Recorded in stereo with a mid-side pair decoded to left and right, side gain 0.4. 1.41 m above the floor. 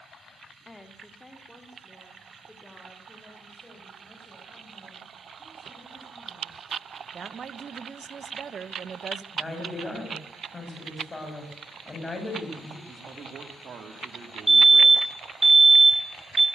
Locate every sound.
0.7 s a woman speaking: 20° left, 3 m; by 6.7 s 5° left, 10 m
7.1 s a woman speaking: 50° right, 1.2 m
9.3 s a woman speaking: 30° left, 9.5 m
12.9 s a man speaking: 55° right, 4 m
14.5 s a fire alarm: 25° right, 2.5 m